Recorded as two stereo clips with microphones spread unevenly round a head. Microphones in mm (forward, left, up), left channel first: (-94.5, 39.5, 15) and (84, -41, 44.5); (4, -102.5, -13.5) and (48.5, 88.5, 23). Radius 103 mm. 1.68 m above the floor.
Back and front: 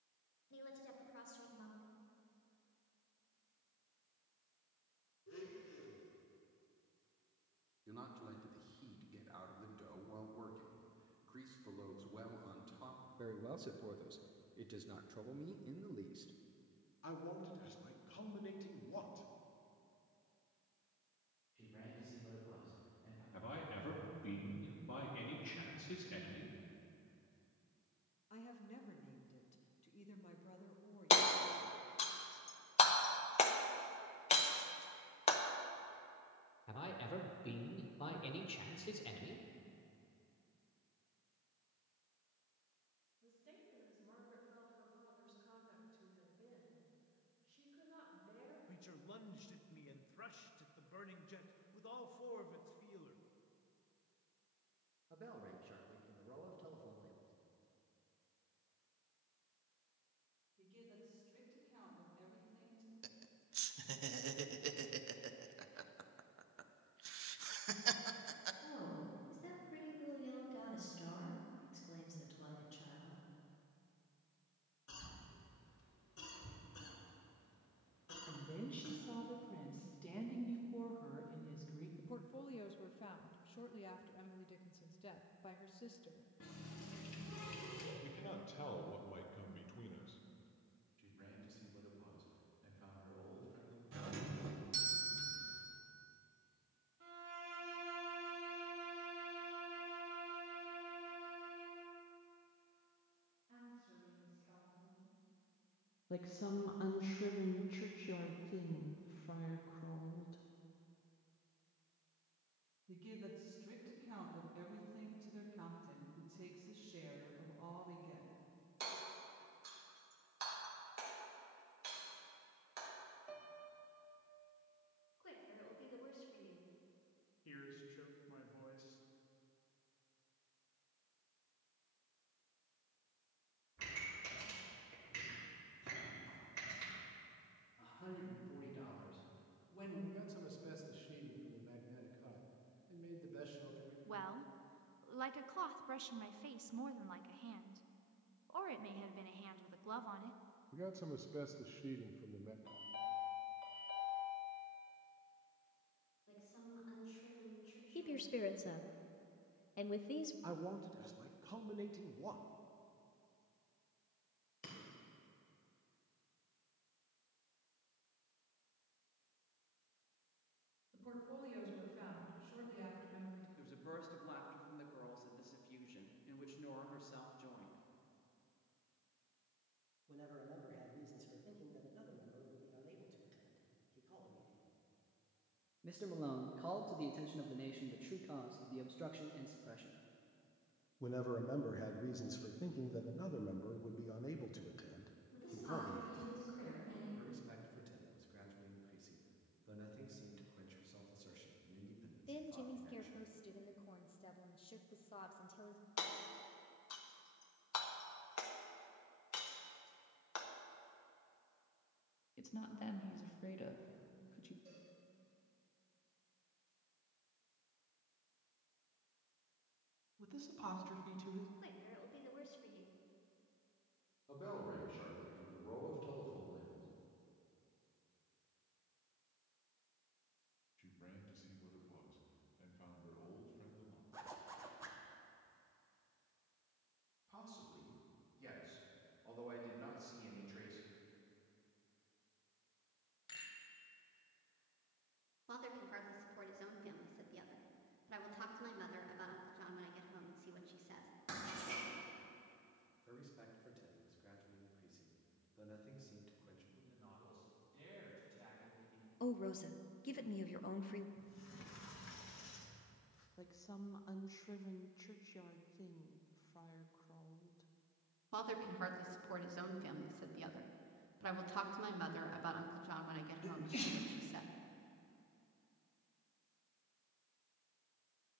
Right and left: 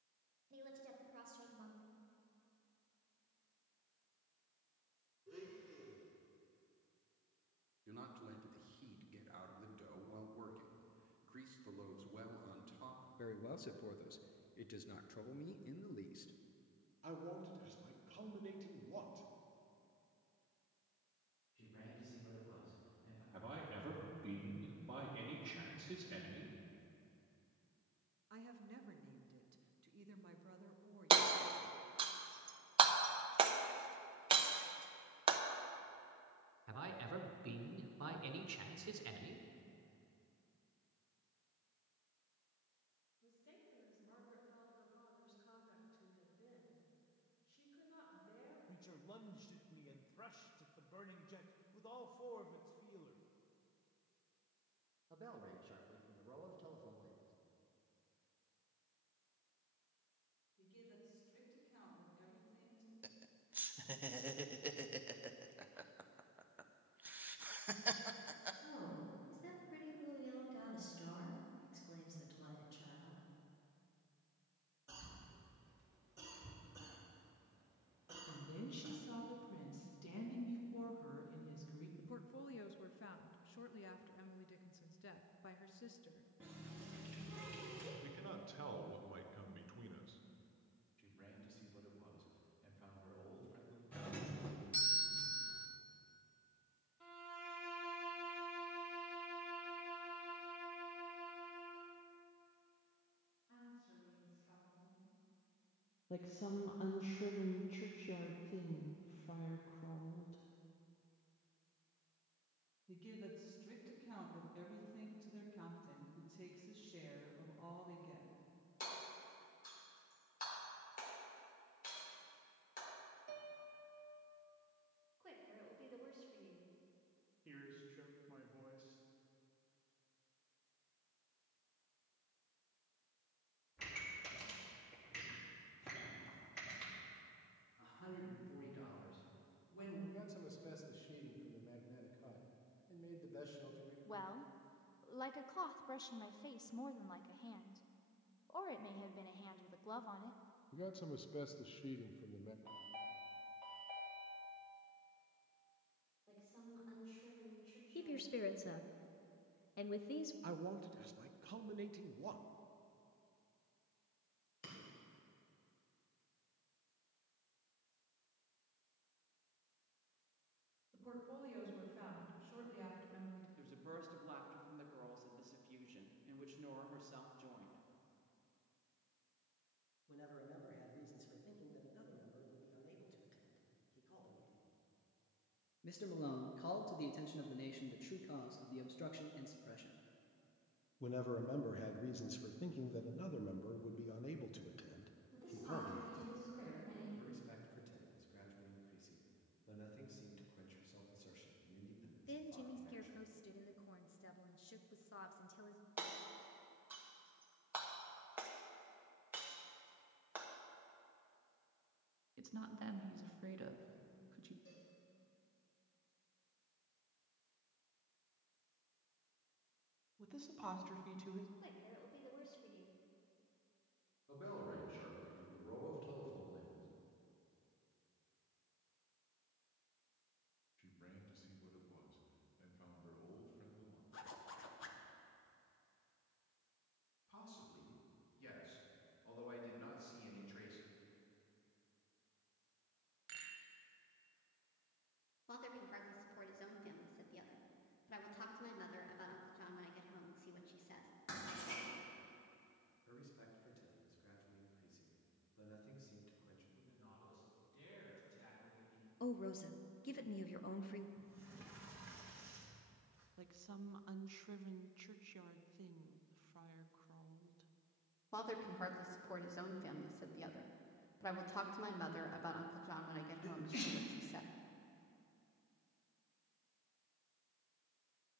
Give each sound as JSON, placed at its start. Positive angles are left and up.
{"t": 0.5, "sound": "a woman speaking", "azimuth_deg": 125, "distance_m": 1.5}
{"t": 5.3, "sound": "a blender", "azimuth_deg": 160, "distance_m": 2.5}
{"t": 7.9, "sound": "a man speaking", "azimuth_deg": 40, "distance_m": 1.1}
{"t": 13.2, "sound": "a man speaking", "azimuth_deg": -70, "distance_m": 0.6}
{"t": 17.0, "sound": "a man speaking", "azimuth_deg": 130, "distance_m": 1.2}
{"t": 21.6, "sound": "a man speaking", "azimuth_deg": -110, "distance_m": 4.5}
{"t": 23.3, "sound": "a man speaking", "azimuth_deg": 135, "distance_m": 1.2}
{"t": 28.3, "sound": "a woman speaking", "azimuth_deg": 100, "distance_m": 0.8}
{"t": 31.1, "sound": "hammering", "azimuth_deg": 105, "distance_m": 0.7}
{"t": 36.7, "sound": "a man speaking", "azimuth_deg": 95, "distance_m": 1.1}
{"t": 43.2, "sound": "a woman speaking", "azimuth_deg": -70, "distance_m": 4.0}
{"t": 48.7, "sound": "a man speaking", "azimuth_deg": -175, "distance_m": 0.7}
{"t": 55.1, "sound": "a man speaking", "azimuth_deg": 15, "distance_m": 1.2}
{"t": 60.6, "sound": "a woman speaking", "azimuth_deg": -75, "distance_m": 4.5}
{"t": 63.0, "sound": "laughter", "azimuth_deg": -5, "distance_m": 0.7}
{"t": 68.6, "sound": "a woman speaking", "azimuth_deg": -150, "distance_m": 3.5}
{"t": 74.9, "sound": "a cough", "azimuth_deg": 150, "distance_m": 2.5}
{"t": 78.3, "sound": "a woman speaking", "azimuth_deg": -120, "distance_m": 1.7}
{"t": 82.0, "sound": "a woman speaking", "azimuth_deg": -140, "distance_m": 0.5}
{"t": 86.4, "sound": "a running tap", "azimuth_deg": 150, "distance_m": 1.6}
{"t": 88.0, "sound": "a man speaking", "azimuth_deg": 100, "distance_m": 1.1}
{"t": 91.0, "sound": "a man speaking", "azimuth_deg": -15, "distance_m": 4.0}
{"t": 93.9, "sound": "a doorbell", "azimuth_deg": -25, "distance_m": 1.3}
{"t": 97.0, "sound": "a violin", "azimuth_deg": -10, "distance_m": 2.5}
{"t": 103.5, "sound": "a woman speaking", "azimuth_deg": -75, "distance_m": 3.5}
{"t": 106.1, "sound": "a woman speaking", "azimuth_deg": -165, "distance_m": 0.6}
{"t": 112.9, "sound": "a woman speaking", "azimuth_deg": -15, "distance_m": 1.7}
{"t": 118.8, "sound": "hammering", "azimuth_deg": -55, "distance_m": 3.0}
{"t": 123.3, "sound": "a piano", "azimuth_deg": 55, "distance_m": 1.0}
{"t": 125.2, "sound": "a woman speaking", "azimuth_deg": 160, "distance_m": 2.5}
{"t": 127.5, "sound": "a man speaking", "azimuth_deg": 160, "distance_m": 1.4}
{"t": 133.8, "sound": "a pop", "azimuth_deg": -15, "distance_m": 3.0}
{"t": 137.8, "sound": "a man speaking", "azimuth_deg": -140, "distance_m": 3.0}
{"t": 140.1, "sound": "a man speaking", "azimuth_deg": -30, "distance_m": 1.6}
{"t": 144.1, "sound": "a woman speaking", "azimuth_deg": -30, "distance_m": 0.6}
{"t": 150.7, "sound": "a man speaking", "azimuth_deg": -55, "distance_m": 0.5}
{"t": 152.7, "sound": "a chime", "azimuth_deg": 170, "distance_m": 2.5}
{"t": 156.3, "sound": "a woman speaking", "azimuth_deg": 165, "distance_m": 4.5}
{"t": 157.9, "sound": "a woman speaking", "azimuth_deg": -150, "distance_m": 0.5}
{"t": 160.4, "sound": "a man speaking", "azimuth_deg": 45, "distance_m": 0.5}
{"t": 164.6, "sound": "breaking glass", "azimuth_deg": -155, "distance_m": 3.0}
{"t": 170.9, "sound": "a woman speaking", "azimuth_deg": -5, "distance_m": 4.5}
{"t": 173.6, "sound": "a woman speaking", "azimuth_deg": 115, "distance_m": 1.1}
{"t": 180.1, "sound": "a man speaking", "azimuth_deg": -75, "distance_m": 2.0}
{"t": 185.8, "sound": "a man speaking", "azimuth_deg": -90, "distance_m": 0.6}
{"t": 191.0, "sound": "a man speaking", "azimuth_deg": -135, "distance_m": 0.6}
{"t": 195.3, "sound": "a woman speaking", "azimuth_deg": 150, "distance_m": 2.5}
{"t": 197.2, "sound": "a man speaking", "azimuth_deg": -55, "distance_m": 2.0}
{"t": 202.3, "sound": "a woman speaking", "azimuth_deg": -140, "distance_m": 0.7}
{"t": 206.0, "sound": "hammering", "azimuth_deg": 155, "distance_m": 1.0}
{"t": 212.4, "sound": "a woman speaking", "azimuth_deg": 100, "distance_m": 0.8}
{"t": 214.7, "sound": "a cowbell", "azimuth_deg": -80, "distance_m": 4.5}
{"t": 220.2, "sound": "a woman speaking", "azimuth_deg": -10, "distance_m": 1.3}
{"t": 221.6, "sound": "a woman speaking", "azimuth_deg": -175, "distance_m": 1.2}
{"t": 224.3, "sound": "a man speaking", "azimuth_deg": -140, "distance_m": 4.0}
{"t": 230.8, "sound": "a man speaking", "azimuth_deg": -150, "distance_m": 1.8}
{"t": 234.1, "sound": "a zipper", "azimuth_deg": -95, "distance_m": 0.9}
{"t": 237.3, "sound": "a man speaking", "azimuth_deg": -95, "distance_m": 3.0}
{"t": 243.3, "sound": "a rattle", "azimuth_deg": 90, "distance_m": 1.2}
{"t": 245.5, "sound": "a woman speaking", "azimuth_deg": -60, "distance_m": 1.4}
{"t": 251.3, "sound": "writing", "azimuth_deg": -75, "distance_m": 4.5}
{"t": 253.1, "sound": "a man speaking", "azimuth_deg": -110, "distance_m": 2.0}
{"t": 256.7, "sound": "a man speaking", "azimuth_deg": -85, "distance_m": 4.0}
{"t": 259.2, "sound": "a woman speaking", "azimuth_deg": -155, "distance_m": 0.5}
{"t": 261.2, "sound": "a sliding door", "azimuth_deg": 145, "distance_m": 1.1}
{"t": 263.4, "sound": "a woman speaking", "azimuth_deg": 85, "distance_m": 0.6}
{"t": 268.3, "sound": "a woman speaking", "azimuth_deg": -30, "distance_m": 1.1}
{"t": 273.4, "sound": "a sneeze", "azimuth_deg": -145, "distance_m": 1.6}